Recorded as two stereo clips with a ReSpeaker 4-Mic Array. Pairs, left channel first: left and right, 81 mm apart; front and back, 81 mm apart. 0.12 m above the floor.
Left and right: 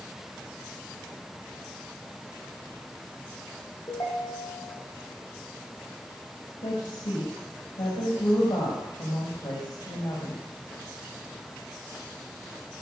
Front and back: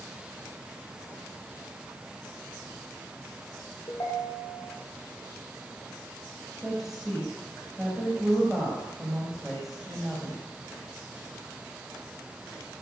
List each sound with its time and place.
3.9 s a ringtone: 45° left, 7.5 m
6.6 s a woman speaking: 95° left, 8.5 m